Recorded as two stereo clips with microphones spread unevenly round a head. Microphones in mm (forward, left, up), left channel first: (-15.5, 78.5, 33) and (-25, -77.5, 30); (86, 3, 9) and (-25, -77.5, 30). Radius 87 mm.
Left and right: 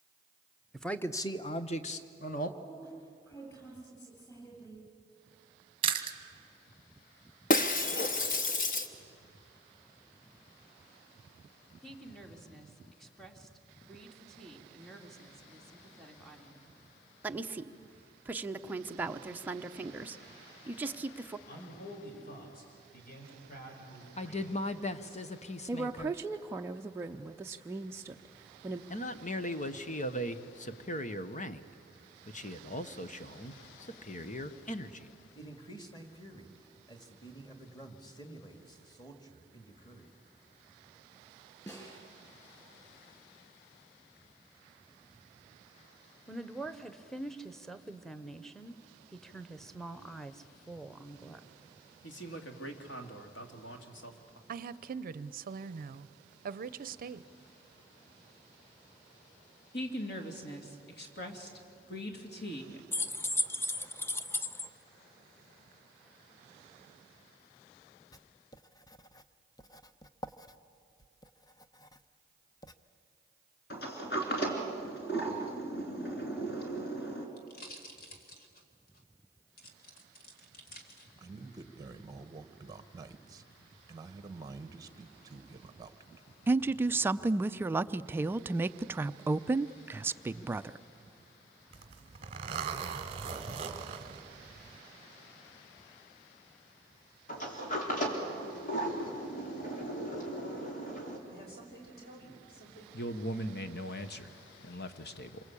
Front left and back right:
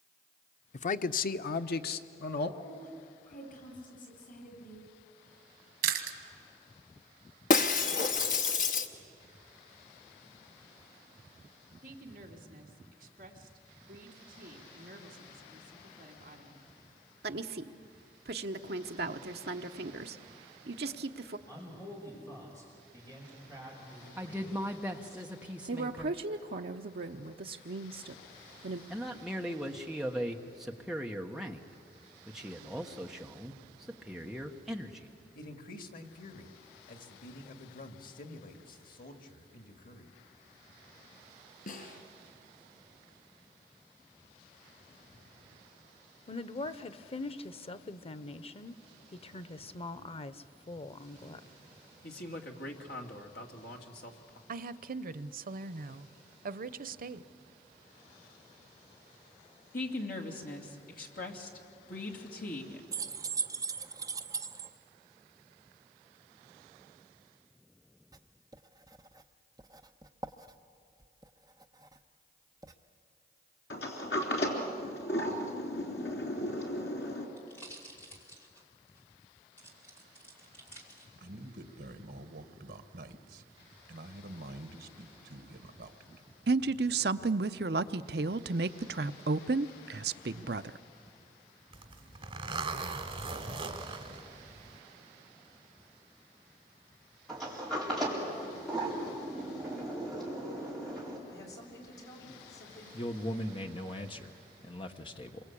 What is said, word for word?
If I could see objects, oh no. Fatigue and nervousness expressed breed fatigue and nervousness in a sympathetic audience. Let me see. Pushing the coins about with her slender fingers. You just keep the four. Unholy thoughts began to crowd. I did my best as a peacemaker. They were approaching the corner of the room where the screen stood. When a... And not merely was she of a superior rank, but she had also shown superior energy. It increased my fury as the beating of the drum stimulates the soldier into courage. When the dwarf had finished his self-examination, he turned his small eyes full on Gluck. He seemed like a great condor about to launch himself upon. I have kindred in Salerno, of rich estate. Fatigue and nervousness expressed breed fatigue. Can't you do something with your lucky tail to make the trap open? Asked Big Brother. I have something to tell you. Something... The old woman made no answer and left the stable.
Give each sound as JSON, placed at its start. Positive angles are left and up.
{"t": 0.7, "sound": "a man speaking", "azimuth_deg": -5, "distance_m": 0.7}
{"t": 2.6, "sound": "a woman speaking", "azimuth_deg": 20, "distance_m": 9.5}
{"t": 5.8, "sound": "chewing", "azimuth_deg": -150, "distance_m": 1.7}
{"t": 7.5, "sound": "breaking glass", "azimuth_deg": 70, "distance_m": 0.9}
{"t": 11.8, "sound": "a woman speaking", "azimuth_deg": 175, "distance_m": 2.5}
{"t": 17.2, "sound": "a woman speaking", "azimuth_deg": -170, "distance_m": 0.9}
{"t": 21.5, "sound": "a man speaking", "azimuth_deg": 115, "distance_m": 5.0}
{"t": 24.2, "sound": "a woman speaking", "azimuth_deg": 130, "distance_m": 1.1}
{"t": 25.7, "sound": "a woman speaking", "azimuth_deg": -165, "distance_m": 0.7}
{"t": 28.9, "sound": "a man speaking", "azimuth_deg": 125, "distance_m": 1.1}
{"t": 35.4, "sound": "a man speaking", "azimuth_deg": 20, "distance_m": 2.0}
{"t": 41.7, "sound": "a snare drum", "azimuth_deg": 15, "distance_m": 5.5}
{"t": 46.3, "sound": "a woman speaking", "azimuth_deg": 0, "distance_m": 0.9}
{"t": 52.0, "sound": "a man speaking", "azimuth_deg": 65, "distance_m": 2.0}
{"t": 54.5, "sound": "a woman speaking", "azimuth_deg": -125, "distance_m": 0.7}
{"t": 59.7, "sound": "a woman speaking", "azimuth_deg": 65, "distance_m": 2.5}
{"t": 62.9, "sound": "keys jangling", "azimuth_deg": 160, "distance_m": 0.5}
{"t": 68.1, "sound": "writing", "azimuth_deg": 150, "distance_m": 0.7}
{"t": 73.7, "sound": "a sliding door", "azimuth_deg": 55, "distance_m": 3.5}
{"t": 77.4, "sound": "a pop", "azimuth_deg": 115, "distance_m": 2.5}
{"t": 81.2, "sound": "a man speaking", "azimuth_deg": -160, "distance_m": 1.7}
{"t": 86.5, "sound": "a woman speaking", "azimuth_deg": -170, "distance_m": 0.5}
{"t": 91.7, "sound": "a zipper", "azimuth_deg": -135, "distance_m": 1.4}
{"t": 97.3, "sound": "a sliding door", "azimuth_deg": 125, "distance_m": 4.5}
{"t": 101.3, "sound": "a woman speaking", "azimuth_deg": 55, "distance_m": 5.5}
{"t": 102.9, "sound": "a man speaking", "azimuth_deg": 90, "distance_m": 1.2}